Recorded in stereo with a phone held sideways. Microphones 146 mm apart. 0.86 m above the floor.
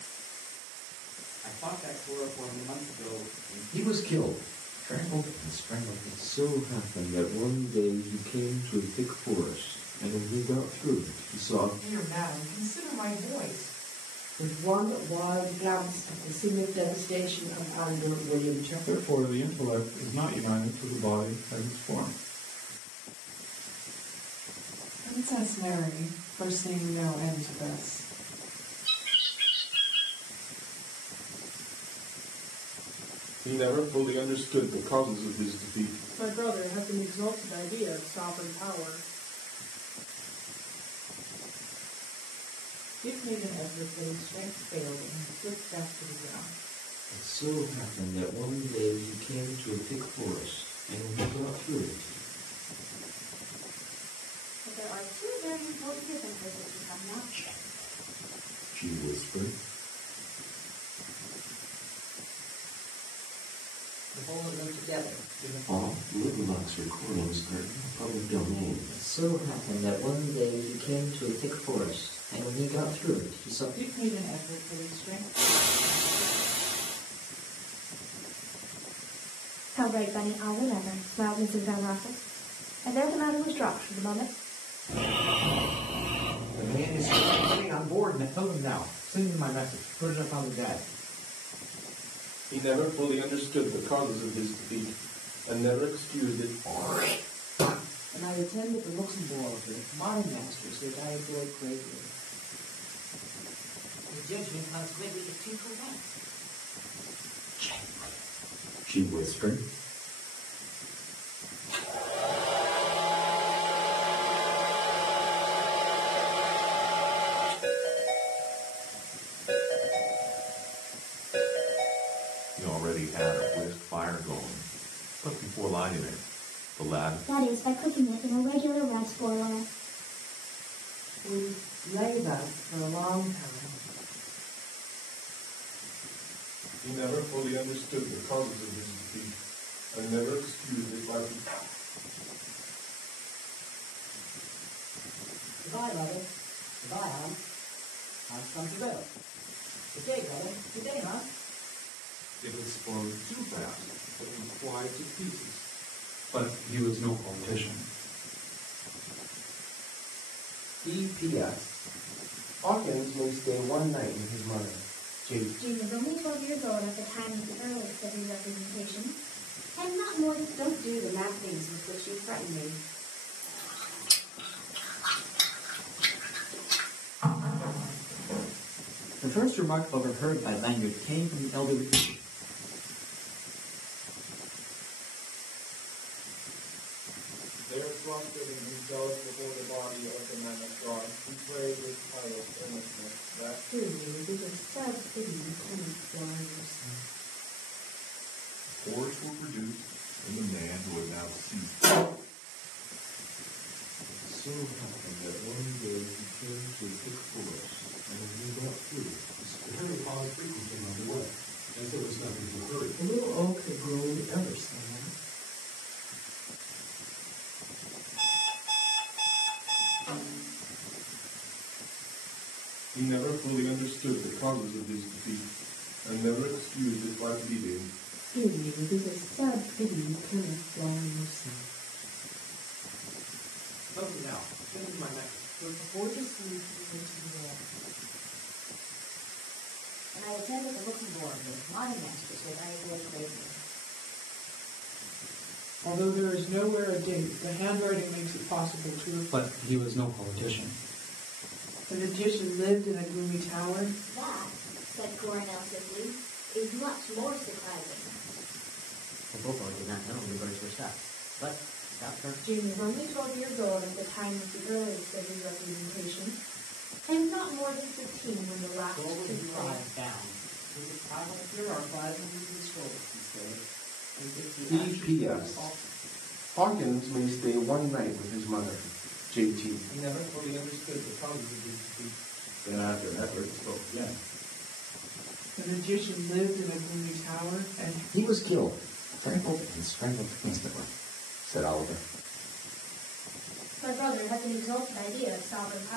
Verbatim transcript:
I fought that chloroform months ago. He was killed, trampled and strangled. It so happened that one day he came to a thick forest, and when he got through it, he saw... Dear madam, consider my voice. With one wild glance at the scene of devastation of Andor, William checked. Therefore, the intellect is not united to the body as its form. Princess Mary, foreseeing no end to this. He never fully understood the causes of his defeat. My brother had an exalted idea of sovereign power. It made an effort, but his strength failed, and he slipped back to the ground. It so happened that one day he came to a thick forest, and when he got through it... But there are two very important differences that you have not checked. She whispered. The whole of them together. All Little Box recordings are public domain. It so happened that one day he came to a thick forest, and when he got through it, he saw... It made an effort for his strength. How right, Bunny, I'll remember, smiled Missus Van Raffles. And there the matter was dropped for the moment. The man is sitting on board, and I tell him now. Send him my message. Put it up on the desk. He never fully understood the causes of his defeat, and never excused it. And I attend at the Luxembourg with modern masters that I adore greatly. The judgment consequently is two for one. Gently, she whispered. He already had a brisk fire going, but before lighting it, the lad... That is, by cooking it in a regular rice boiler. We lay that for a long time. He never fully understood the causes of his defeat, and never excused it by people. Goodbye, brother. Goodbye, Hans. Hans come to go. Good day, brother. Good day, Hans. It was spoiled too fast, but it was fly to pieces. But he was no politician. E P S Hawkins may stay one night with his mother. Jean was only twelve years old at the time of the earliest of his representation, and not more. Don't do the mad things with which you threaten me. The first remark overheard by Lanyard came from the elderly. There prostrating himself before the body of the man of God, he prayed with pious earnestness that truly it is a sad pity you cannot fly yourself. Horrors were produced in the man who had now ceased. It so happened that one day he came to a thick forest, and when he got through it, the hairy paused frequently on the way, as there was nothing to hurry. The little oak had grown ever so long. He never fully understood the causes of his defeat, and never excused it by pleading. Truly, it is a sad pity you cannot fly yourself. Tell me now, send me my necklace. But before you sleep, you go to the wall. And I attended the Luxembourg with modern masters that I adore greatly. Although there is nowhere a date, the handwriting makes it possible to... But he was no politician. The magician lived in a gloomy tower. That, said Coronel simply, is much more surprising. The Bobo did not know the birds were stuck, but stopped her. Jean was only twelve years old at the time of the earliest of his representation, and not more than fifteen when the last took place. Down. He was traveling through our five hundred shoulders, he said. P P S Hawkins may stay one night with his mother. J T He never fully understood the causes of his defeat. Then after Edward spoke again. The magician lived in a gloomy tower, and he was killed, trampled, and strangled instantly, said Oliver. My brother had an exalted idea of sovereign power.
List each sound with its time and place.
1.4 s a man speaking: centre (ahead or behind), 1.0 m
3.7 s a man speaking: 25° left (ahead or behind), 1.1 m
6.0 s a man speaking: 20° left (ahead or behind), 0.6 m
11.8 s a woman speaking: 55° left (ahead or behind), 1.6 m
14.4 s a woman speaking: 60° right (ahead or behind), 0.6 m
18.9 s a man speaking: 65° left (ahead or behind), 0.6 m
25.1 s a woman speaking: 35° left (ahead or behind), 0.8 m
28.9 s a bird: 30° left (ahead or behind), 1.3 m
33.5 s a man speaking: 35° right (ahead or behind), 0.6 m
36.2 s a woman speaking: 25° left (ahead or behind), 0.7 m
43.0 s a woman speaking: 55° left (ahead or behind), 1.0 m
47.1 s a man speaking: 60° left (ahead or behind), 1.8 m
51.2 s a thud: 80° left, 1.3 m
54.6 s a woman speaking: 20° left (ahead or behind), 1.2 m
57.3 s a man speaking: 60° left (ahead or behind), 0.6 m
64.1 s a man speaking: 30° right (ahead or behind), 0.7 m
65.7 s a man speaking: 15° right (ahead or behind), 1.2 m
68.9 s a man speaking: centre (ahead or behind), 1.7 m
73.8 s a woman speaking: 35° left (ahead or behind), 0.8 m
75.3 s frying: 45° right (ahead or behind), 0.6 m
79.8 s a woman speaking: 15° left (ahead or behind), 0.5 m
84.9 s snoring: 50° right (ahead or behind), 0.5 m
86.6 s a man speaking: 10° right (ahead or behind), 1.1 m
88.3 s a man speaking: 25° right (ahead or behind), 0.8 m
92.5 s a man speaking: 45° right (ahead or behind), 0.8 m
96.7 s throat clearing: 30° right (ahead or behind), 0.8 m
98.1 s a woman speaking: 30° left (ahead or behind), 0.7 m
104.1 s a man speaking: 5° left (ahead or behind), 1.0 m
107.6 s a man speaking: 5° left (ahead or behind), 1.6 m
111.7 s a hair dryer: 55° left (ahead or behind), 1.2 m
117.6 s a ringtone: 30° left (ahead or behind), 1.4 m
122.6 s a man speaking: 5° right (ahead or behind), 0.5 m
127.3 s a woman speaking: 30° left (ahead or behind), 0.6 m
131.2 s a woman speaking: 30° right (ahead or behind), 0.8 m
136.8 s a man speaking: 40° left (ahead or behind), 1.5 m
141.5 s a gunshot: 65° left (ahead or behind), 0.9 m
145.6 s a man speaking: 45° left (ahead or behind), 1.6 m
152.4 s a man speaking: 35° right (ahead or behind), 0.7 m
156.3 s a man speaking: centre (ahead or behind), 1.2 m
160.8 s a man speaking: 45° left (ahead or behind), 1.8 m
165.6 s a woman speaking: 25° left (ahead or behind), 0.9 m
170.6 s a woman speaking: 15° right (ahead or behind), 0.9 m
173.4 s chewing: 25° left (ahead or behind), 0.8 m
177.2 s a running tap: 10° right (ahead or behind), 0.7 m
179.2 s a man speaking: 20° left (ahead or behind), 0.5 m
181.9 s a clunk: centre (ahead or behind), 0.5 m
187.7 s a man speaking: 55° left (ahead or behind), 1.3 m
193.7 s a woman speaking: 30° right (ahead or behind), 0.7 m
198.7 s a man speaking: 65° left (ahead or behind), 0.6 m
201.8 s a door slam: 55° left (ahead or behind), 1.0 m
204.1 s a man speaking: 25° left (ahead or behind), 0.9 m
209.7 s a man speaking: 50° left (ahead or behind), 1.4 m
213.0 s a woman speaking: 65° left (ahead or behind), 1.7 m
218.2 s an alarm clock: 10° left (ahead or behind), 0.9 m
220.1 s a snare drum: 25° left (ahead or behind), 1.1 m
222.9 s a man speaking: 55° left (ahead or behind), 0.9 m
228.3 s a woman speaking: 40° left (ahead or behind), 0.6 m
233.9 s a man speaking: 50° left (ahead or behind), 1.0 m
235.8 s a woman speaking: 30° left (ahead or behind), 0.6 m
240.1 s a woman speaking: 50° left (ahead or behind), 1.7 m
245.8 s a woman speaking: 50° right (ahead or behind), 0.6 m
249.3 s a man speaking: 40° right (ahead or behind), 0.5 m
251.9 s a woman speaking: 5° left (ahead or behind), 0.9 m
254.1 s a woman speaking: 30° left (ahead or behind), 1.2 m
259.3 s a man speaking: 10° right (ahead or behind), 0.5 m
262.4 s a woman speaking: 25° right (ahead or behind), 0.9 m
268.9 s a man speaking: 40° left (ahead or behind), 1.1 m
271.5 s a woman speaking: 15° left (ahead or behind), 1.2 m
274.7 s a man speaking: 5° left (ahead or behind), 0.8 m
279.9 s a man speaking: 15° left (ahead or behind), 1.3 m
282.6 s a man speaking: 30° left (ahead or behind), 0.9 m
285.6 s a woman speaking: 45° right (ahead or behind), 0.8 m
288.1 s a man speaking: 30° left (ahead or behind), 0.5 m
293.8 s a woman speaking: 15° left (ahead or behind), 1.2 m